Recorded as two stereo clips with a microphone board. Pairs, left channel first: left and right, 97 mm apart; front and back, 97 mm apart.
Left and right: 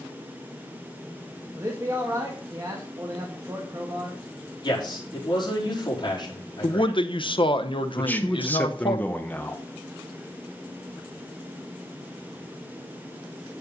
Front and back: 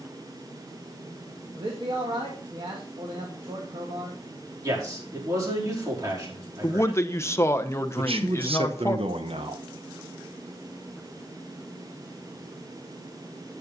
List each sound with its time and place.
1.6 s a man speaking: 145° right, 1.8 m
4.6 s a man speaking: 130° left, 4.5 m
6.6 s a man speaking: 60° left, 0.8 m
8.0 s a man speaking: 160° left, 1.1 m